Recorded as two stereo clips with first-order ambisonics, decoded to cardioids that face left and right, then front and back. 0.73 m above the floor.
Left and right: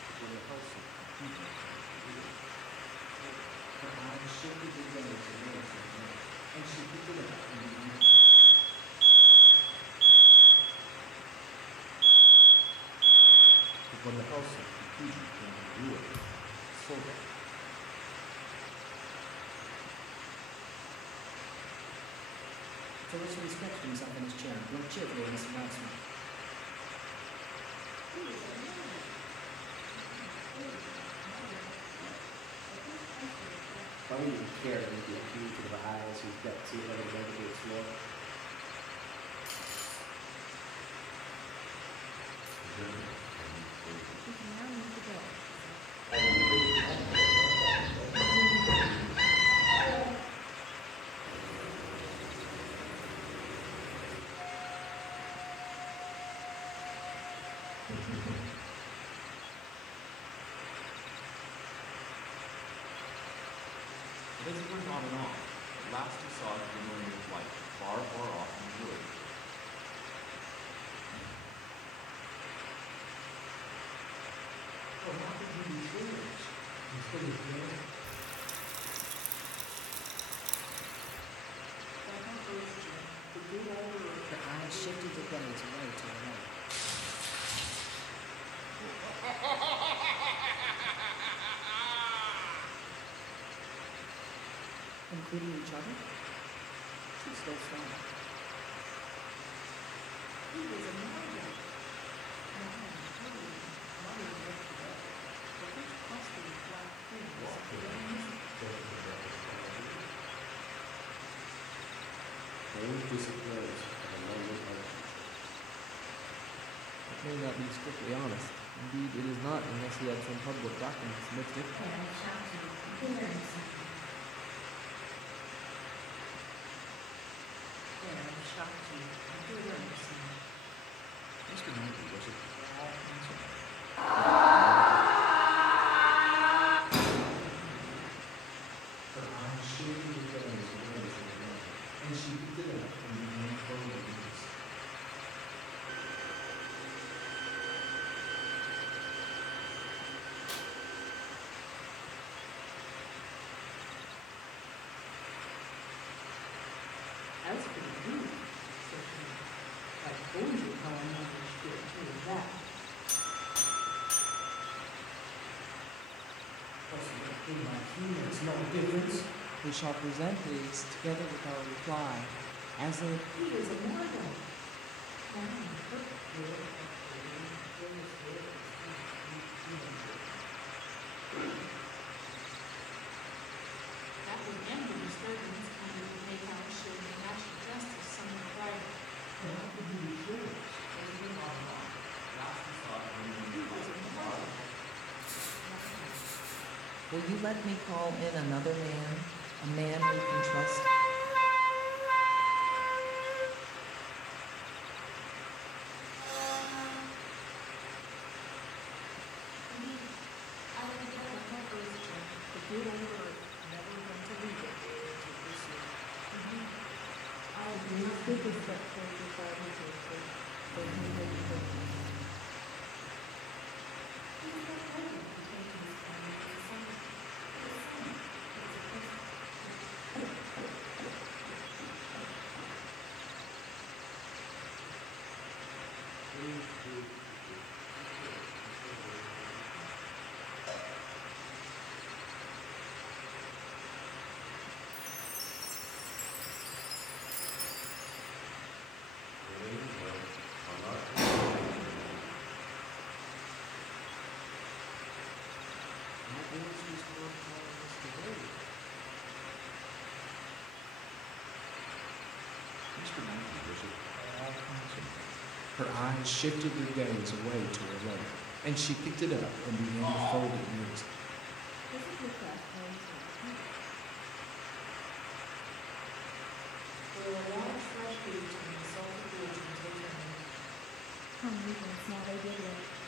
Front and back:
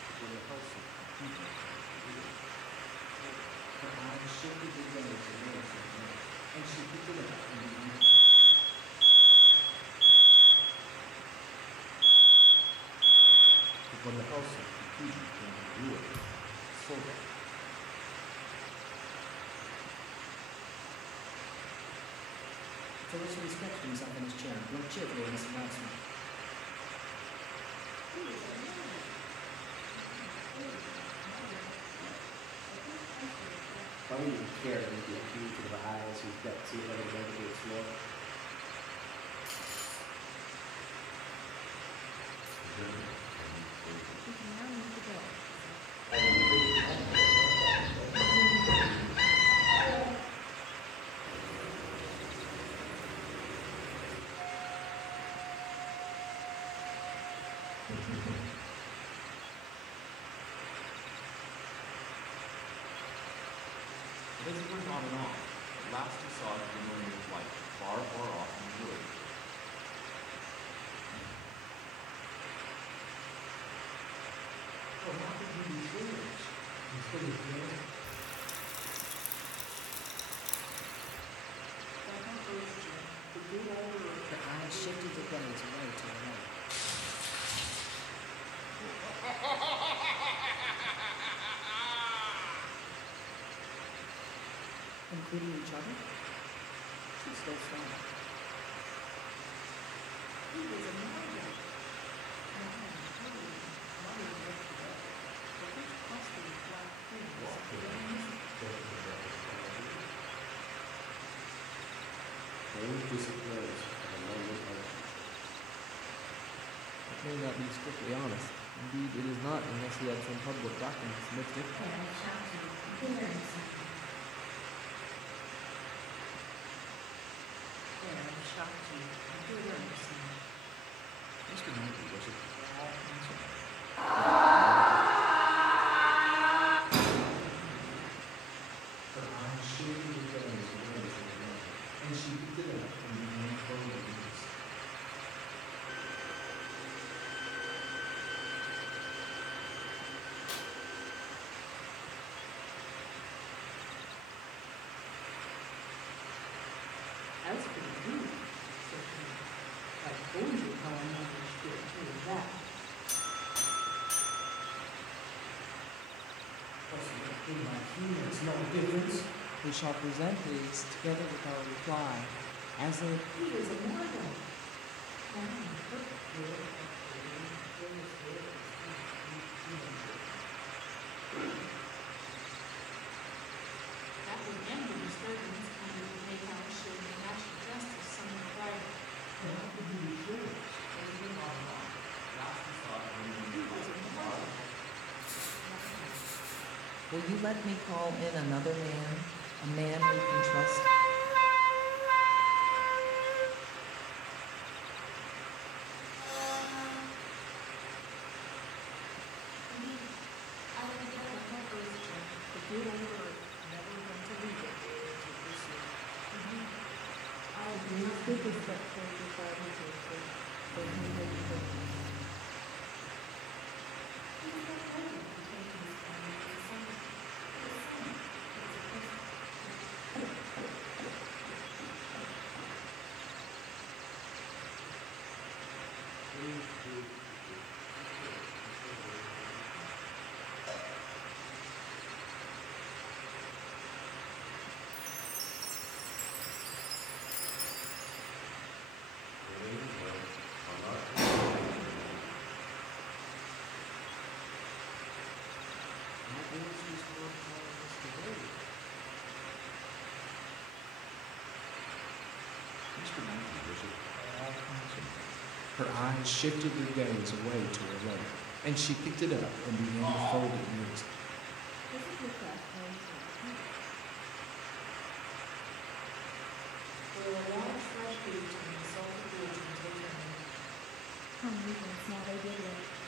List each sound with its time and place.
0.1 s a man speaking: 115° right, 1.5 m; by 3.7 s 55° left, 4 m
3.8 s a man speaking: 160° left, 1.4 m
8.0 s a fire alarm: 90° right, 1.9 m
13.9 s a man speaking: 80° left, 1.0 m
16.1 s a thud: 100° left, 2.5 m
23.1 s a man speaking: 70° right, 1.1 m
28.1 s a woman speaking: 10° left, 3 m
34.1 s a man speaking: 110° right, 1.2 m
39.5 s cutlery clinking: 75° left, 3 m
42.6 s a man speaking: 5° left, 2.5 m
44.3 s a woman speaking: 35° right, 0.6 m
46.1 s a scream: 30° left, 2.5 m
51.2 s frying: 130° left, 5 m
54.4 s a flute: 175° left, 1.0 m
57.9 s knocking: 150° right, 1.9 m
64.4 s a man speaking: 50° left, 1.2 m
71.1 s an explosion: 75° left, 5 m
75.0 s a man speaking: 125° left, 2 m
78.0 s a pop: 55° right, 0.9 m
82.1 s a woman speaking: 135° left, 1.8 m
84.3 s a man speaking: 35° left, 0.7 m
86.7 s crumpling: 40° left, 3.5 m
88.8 s laughter: 85° right, 1.0 m
95.1 s a man speaking: 25° right, 1.0 m
100.5 s a woman speaking: 25° left, 1.4 m
107.3 s a man speaking: 115° left, 2.5 m
112.7 s a man speaking: 70° left, 1.2 m
117.1 s a man speaking: 80° right, 0.6 m
121.7 s a woman speaking: 70° left, 3 m
128.0 s a woman speaking: 165° right, 1.4 m
131.5 s a man speaking: 130° left, 0.8 m
134.0 s a scream: 85° left, 0.7 m
136.9 s a gunshot: 155° left, 1.0 m
139.1 s a man speaking: straight behind, 2.5 m
145.9 s a violin: 70° right, 0.9 m
150.5 s tearing paper: 30° left, 2 m
157.4 s a woman speaking: 130° left, 1.4 m
163.1 s a buzzer: 75° left, 6 m
166.9 s a man speaking: 45° left, 3.5 m
169.6 s a woman speaking: 20° right, 0.7 m
173.4 s a woman speaking: 65° left, 1.9 m
176.1 s a man speaking: 130° left, 2.5 m
181.3 s a cough: 95° left, 3 m
184.2 s a woman speaking: 65° left, 1.8 m
189.4 s a man speaking: 10° left, 3.5 m
190.9 s a man speaking: 125° left, 3.5 m
193.5 s a woman speaking: 170° right, 1.2 m
195.2 s writing: 45° left, 4 m
197.1 s a woman speaking: 130° right, 0.8 m
200.0 s a flute: 170° left, 0.6 m
206.2 s a blender: 65° right, 1.2 m
209.7 s a woman speaking: 145° left, 4.5 m
211.3 s a woman speaking: 60° left, 0.9 m
214.8 s a cowbell: 70° left, 5.5 m
216.3 s a woman speaking: 70° left, 6 m
217.7 s a woman speaking: 130° left, 0.7 m
220.7 s a microwave: 55° left, 0.8 m
224.4 s a woman speaking: 120° left, 4 m
229.8 s knocking: 150° left, 4 m
236.3 s a man speaking: 55° left, 2 m
240.7 s a cowbell: 70° left, 2.5 m
244.9 s a chime: 155° left, 1.1 m
247.3 s a dropped coin: 20° right, 0.8 m
249.4 s a man speaking: 20° left, 4 m
251.2 s a gunshot: 55° left, 4.5 m
256.2 s a man speaking: 60° left, 0.9 m
263.0 s a man speaking: 125° right, 1.0 m
265.8 s a man speaking: 155° right, 0.8 m
270.0 s a shout: 105° left, 3 m
271.9 s a woman speaking: 110° left, 0.8 m
277.1 s a woman speaking: 160° right, 2.5 m
281.4 s a woman speaking: 45° left, 0.6 m